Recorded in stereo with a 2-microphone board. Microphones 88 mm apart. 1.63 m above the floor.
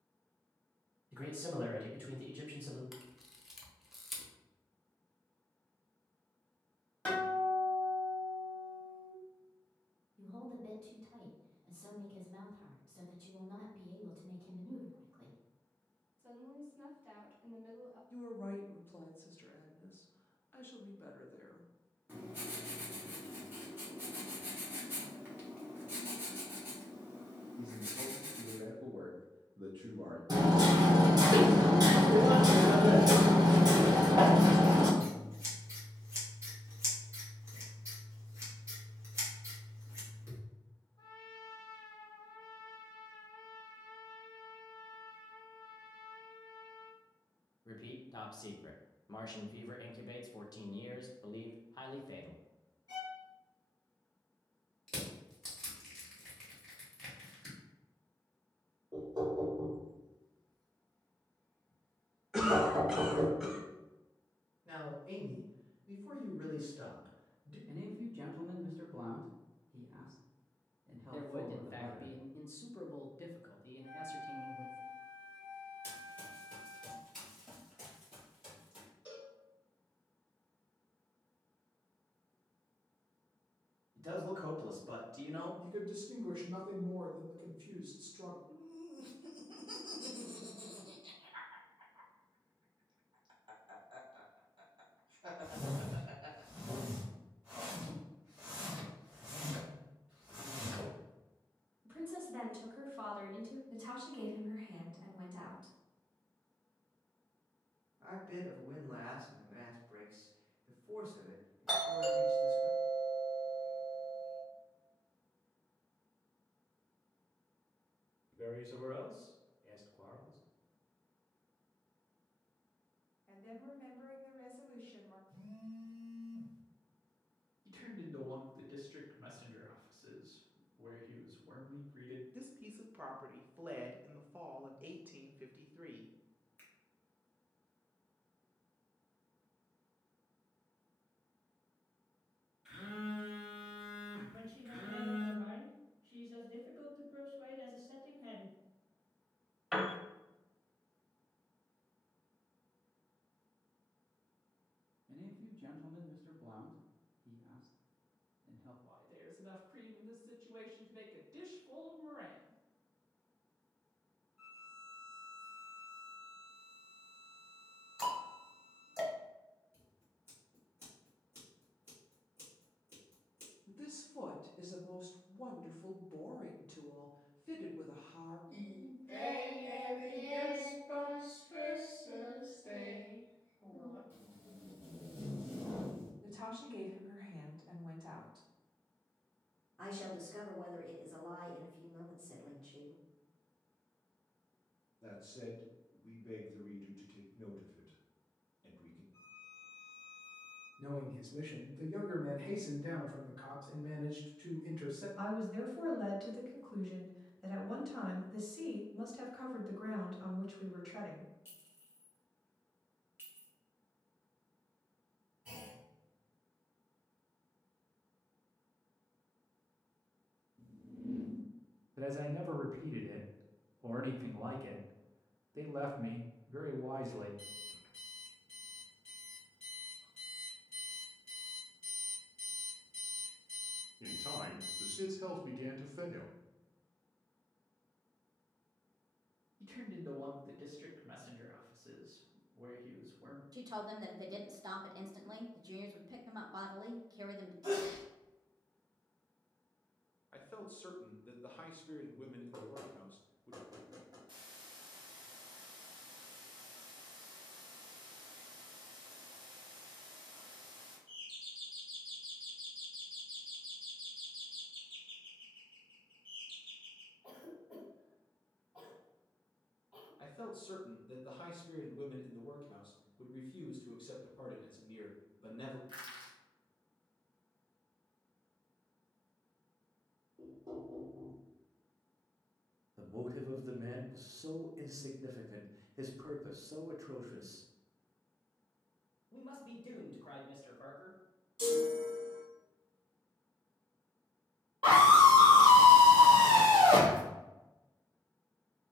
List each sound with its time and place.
1.1 s a man speaking: 20° right (ahead or behind), 1.9 m
2.9 s a camera shutter: 5° right (ahead or behind), 0.5 m
7.0 s a guitar: 15° left (ahead or behind), 1.3 m
10.2 s a woman speaking: 25° right (ahead or behind), 1.4 m
16.2 s a woman speaking: 20° right (ahead or behind), 1.2 m
18.1 s a woman speaking: 25° left (ahead or behind), 0.5 m
22.1 s writing: 20° right (ahead or behind), 0.9 m
27.6 s a man speaking: 65° right (ahead or behind), 0.6 m
30.3 s hammering: 50° right (ahead or behind), 0.9 m
35.0 s scissors: 35° right (ahead or behind), 1.2 m
41.0 s a trumpet: 45° left (ahead or behind), 0.9 m
47.6 s a man speaking: 50° left (ahead or behind), 0.5 m
52.9 s a violin: 55° right (ahead or behind), 1.6 m
54.9 s crushing: 5° left (ahead or behind), 1.1 m
58.9 s knocking: 50° right (ahead or behind), 0.8 m
62.3 s a cough: 5° right (ahead or behind), 0.9 m
64.7 s a man speaking: 20° right (ahead or behind), 1.7 m
67.7 s a man speaking: 30° right (ahead or behind), 0.7 m
71.1 s a man speaking: 30° left (ahead or behind), 0.5 m
73.8 s a flute: 55° right (ahead or behind), 1.5 m
75.8 s running footsteps: 20° left (ahead or behind), 1.7 m; by 78.9 s 15° right (ahead or behind), 2.5 m
79.0 s a cowbell: 20° right (ahead or behind), 1.4 m
84.0 s a man speaking: 40° right (ahead or behind), 1.4 m
85.6 s a woman speaking: 85° right, 0.8 m
88.5 s laughter: 65° right (ahead or behind), 1.6 m
95.4 s a whoosh: 15° right (ahead or behind), 1.8 m
101.8 s a woman speaking: 20° right (ahead or behind), 1.1 m
103.7 s a woman speaking: 60° right (ahead or behind), 1.7 m
108.0 s a man speaking: 25° right (ahead or behind), 1.4 m
111.7 s a doorbell: 5° right (ahead or behind), 1.4 m
118.3 s a man speaking: 5° left (ahead or behind), 0.6 m
123.3 s a woman speaking: 20° left (ahead or behind), 0.8 m
125.3 s a phone buzzing: 45° right (ahead or behind), 1.3 m
127.7 s a man speaking: 45° right (ahead or behind), 1.3 m
132.3 s a woman speaking: 20° right (ahead or behind), 0.5 m
136.6 s a finger snap: 25° left (ahead or behind), 0.9 m
142.7 s a phone buzzing: 10° right (ahead or behind), 0.7 m
144.3 s a woman speaking: 45° right (ahead or behind), 1.7 m
149.7 s a piano: 5° right (ahead or behind), 0.8 m
155.1 s a man speaking: 65° right (ahead or behind), 1.3 m
158.8 s a woman speaking: 35° right (ahead or behind), 1.8 m
164.4 s a violin: centre (ahead or behind), 0.5 m
168.0 s ticking: centre (ahead or behind), 0.9 m
169.7 s scissors: 25° right (ahead or behind), 1.5 m
173.7 s a woman speaking: 15° left (ahead or behind), 0.7 m
178.5 s singing: 25° left (ahead or behind), 0.9 m
184.1 s tape being pulled: 25° right (ahead or behind), 1.3 m
186.2 s a woman speaking: 60° right (ahead or behind), 1.4 m
189.8 s a woman speaking: 5° left (ahead or behind), 1.0 m
195.0 s a man speaking: 35° left (ahead or behind), 0.7 m
199.1 s a violin: 35° left (ahead or behind), 1.1 m
200.8 s a man speaking: 55° right (ahead or behind), 1.2 m
205.2 s a woman speaking: centre (ahead or behind), 1.3 m
211.4 s a clink: 25° right (ahead or behind), 0.8 m
215.4 s a clunk: 15° right (ahead or behind), 1.7 m
220.6 s a whoosh: 15° right (ahead or behind), 0.8 m
222.0 s a man speaking: 40° right (ahead or behind), 0.6 m
227.4 s an alarm clock: 5° left (ahead or behind), 1.4 m
234.0 s a man speaking: 45° right (ahead or behind), 0.6 m
239.6 s a man speaking: 30° right (ahead or behind), 0.6 m
243.5 s a woman speaking: 45° right (ahead or behind), 0.5 m
247.6 s a sneeze: 50° right (ahead or behind), 1.5 m
250.3 s a man speaking: 20° left (ahead or behind), 0.5 m
252.5 s knocking: 45° right (ahead or behind), 0.8 m
254.3 s a hiss: 65° right (ahead or behind), 0.8 m
261.1 s a doorbell: 75° right (ahead or behind), 1.4 m
267.2 s a cough: 15° right (ahead or behind), 1.8 m
270.2 s a man speaking: 70° left (ahead or behind), 1.1 m
275.9 s crushing: 75° right (ahead or behind), 0.9 m
280.4 s knocking: 45° right (ahead or behind), 0.8 m
283.0 s a man speaking: 40° right (ahead or behind), 0.5 m
289.3 s a man speaking: 75° left (ahead or behind), 0.7 m
291.6 s a chime: 75° right (ahead or behind), 1.2 m
294.8 s a scream: 75° right (ahead or behind), 1.2 m